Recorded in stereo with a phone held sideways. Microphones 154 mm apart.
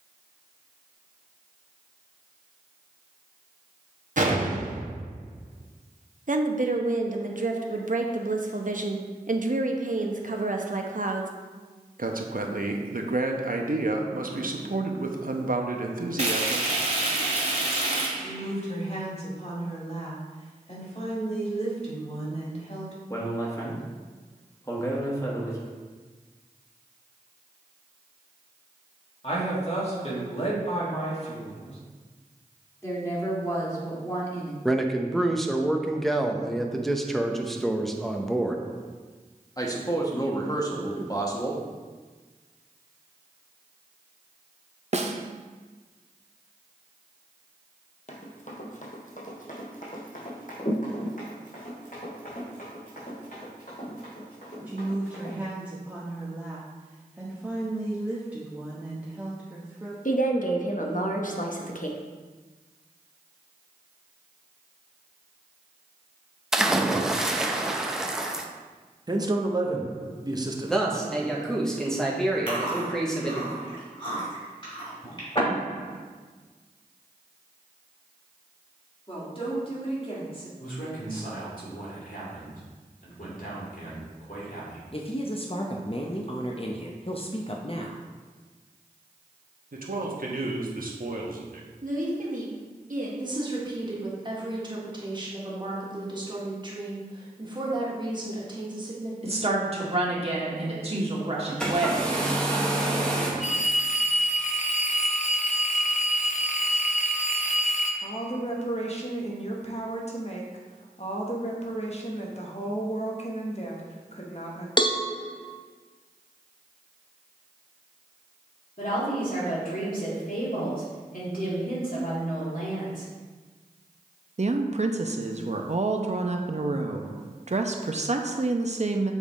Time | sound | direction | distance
4.2 | an explosion | 55° right (ahead or behind) | 1.1 m
6.3 | a woman speaking | 60° right (ahead or behind) | 0.7 m
12.0 | a man speaking | 65° right (ahead or behind) | 0.7 m
16.2 | frying | 45° right (ahead or behind) | 1.4 m
18.2 | a woman speaking | 45° left (ahead or behind) | 1.7 m
23.1 | a man speaking | 20° left (ahead or behind) | 1.3 m
29.2 | a man speaking | 40° left (ahead or behind) | 1.9 m
32.8 | a woman speaking | 20° left (ahead or behind) | 1.7 m
34.6 | a man speaking | centre (ahead or behind) | 0.6 m
39.6 | a man speaking | 25° left (ahead or behind) | 1.0 m
44.9 | a snare drum | 45° right (ahead or behind) | 0.5 m
48.1 | running footsteps | 50° left (ahead or behind) | 1.2 m
54.7 | a woman speaking | 10° right (ahead or behind) | 0.9 m
60.0 | a woman speaking | 60° left (ahead or behind) | 0.7 m
66.5 | a splash | 5° right (ahead or behind) | 0.5 m
69.1 | a man speaking | 25° right (ahead or behind) | 0.8 m
70.7 | a man speaking | 5° left (ahead or behind) | 1.0 m
72.5 | chewing | 35° left (ahead or behind) | 3 m
79.1 | a woman speaking | 35° left (ahead or behind) | 2.5 m
80.6 | a man speaking | 70° left (ahead or behind) | 2.5 m
84.9 | a woman speaking | 40° left (ahead or behind) | 0.5 m
89.7 | a man speaking | 65° right (ahead or behind) | 1.1 m
91.8 | a woman speaking | 60° right (ahead or behind) | 1.4 m
93.2 | a woman speaking | 30° right (ahead or behind) | 1.4 m
99.2 | a woman speaking | 40° right (ahead or behind) | 1.6 m
101.6 | a hair dryer | 5° left (ahead or behind) | 1.1 m
103.4 | a phone ringing | 50° left (ahead or behind) | 0.6 m
108.0 | a woman speaking | 45° left (ahead or behind) | 1.0 m
114.8 | a cowbell | 30° left (ahead or behind) | 0.6 m
118.8 | a woman speaking | 65° left (ahead or behind) | 2.5 m
124.4 | a woman speaking | 45° right (ahead or behind) | 0.5 m